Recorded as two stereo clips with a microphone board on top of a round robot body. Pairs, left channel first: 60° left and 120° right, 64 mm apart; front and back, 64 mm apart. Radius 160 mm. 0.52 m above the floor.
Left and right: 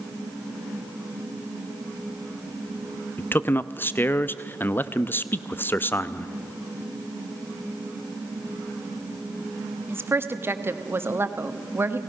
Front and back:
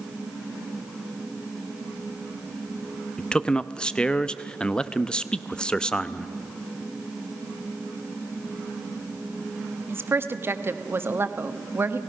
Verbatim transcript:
He took him up the stairs and left him to speak with Sir Simon. His first objective was Aleppo, where he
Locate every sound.
3.2 s a man speaking: 65° left, 0.8 m
9.9 s a woman speaking: 150° right, 1.4 m